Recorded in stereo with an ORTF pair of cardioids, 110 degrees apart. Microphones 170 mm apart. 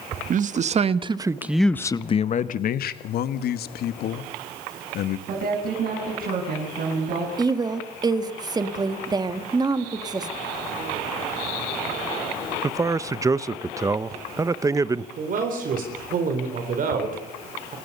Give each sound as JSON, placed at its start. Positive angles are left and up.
{"t": 0.3, "sound": "a man speaking", "azimuth_deg": -50, "distance_m": 1.6}
{"t": 3.0, "sound": "a man speaking", "azimuth_deg": 65, "distance_m": 1.5}
{"t": 5.3, "sound": "a woman speaking", "azimuth_deg": -55, "distance_m": 7.0}
{"t": 7.4, "sound": "a woman speaking", "azimuth_deg": -20, "distance_m": 1.8}
{"t": 12.6, "sound": "a man speaking", "azimuth_deg": -20, "distance_m": 0.8}
{"t": 15.2, "sound": "a man speaking", "azimuth_deg": -50, "distance_m": 3.5}